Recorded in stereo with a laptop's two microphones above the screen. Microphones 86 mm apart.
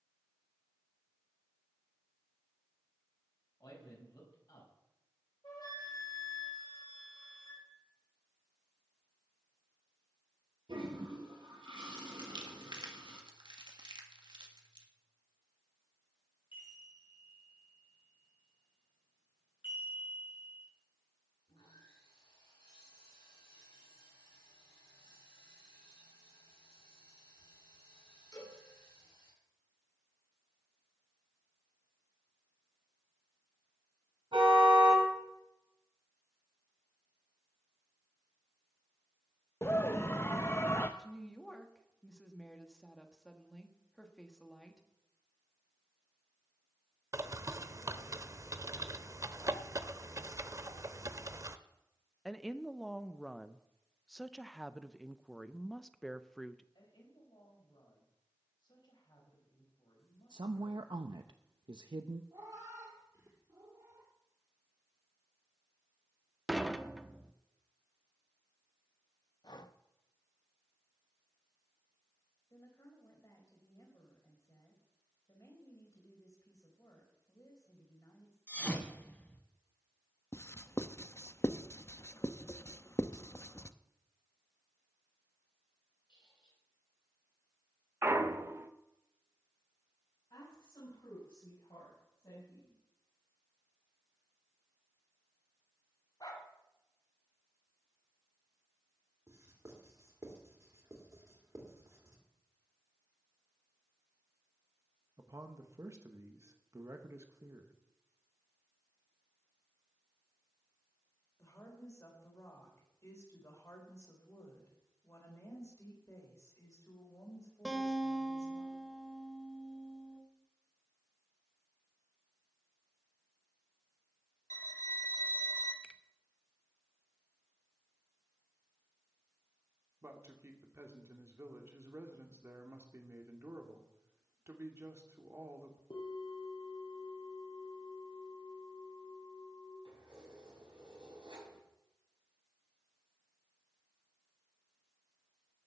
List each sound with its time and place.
3.6 s a man speaking: 55° left (ahead or behind), 5.5 m
5.4 s a flute: 55° left (ahead or behind), 4.5 m
10.7 s a toilet flushing: 80° right, 5 m
12.2 s crumpling: 65° right (ahead or behind), 1.9 m
16.5 s a chime: 85° left, 9 m
21.5 s sawing: 80° left, 7.5 m
28.3 s a cowbell: 50° left (ahead or behind), 6 m
34.3 s a car horn: 85° right, 6 m
39.6 s a scream: 30° left (ahead or behind), 0.7 m
41.0 s a woman speaking: 10° left (ahead or behind), 1.3 m
47.1 s a bird: 40° right (ahead or behind), 0.8 m
52.2 s a woman speaking: 5° left (ahead or behind), 0.5 m
56.8 s a woman speaking: 65° left (ahead or behind), 4.5 m
60.3 s a woman speaking: 70° right (ahead or behind), 0.6 m
62.3 s a cat meowing: 45° right (ahead or behind), 7 m
66.5 s dishes clattering: 5° right (ahead or behind), 0.9 m
69.4 s breathing: 60° left (ahead or behind), 0.6 m
72.5 s a woman speaking: 45° left (ahead or behind), 4 m
78.5 s a thud: 15° left (ahead or behind), 3 m
80.3 s writing: 30° left (ahead or behind), 0.6 m
86.1 s a squeak: 75° left (ahead or behind), 6.5 m
88.0 s a clunk: 30° right (ahead or behind), 0.7 m
90.3 s a woman speaking: 65° left (ahead or behind), 7 m
96.2 s a dog barking: 55° left (ahead or behind), 3.5 m
99.3 s writing: 40° right (ahead or behind), 2.5 m
105.2 s a man speaking: 35° right (ahead or behind), 1.3 m
111.4 s a woman speaking: 40° left (ahead or behind), 4 m
117.7 s a guitar: 5° right (ahead or behind), 3.5 m
124.5 s a violin: 30° left (ahead or behind), 1.2 m
125.8 s a finger snap: 15° right (ahead or behind), 0.7 m
130.0 s a man speaking: 35° right (ahead or behind), 2.5 m
135.9 s a bell: 80° left, 5 m
139.8 s keys jangling: 85° right, 5.5 m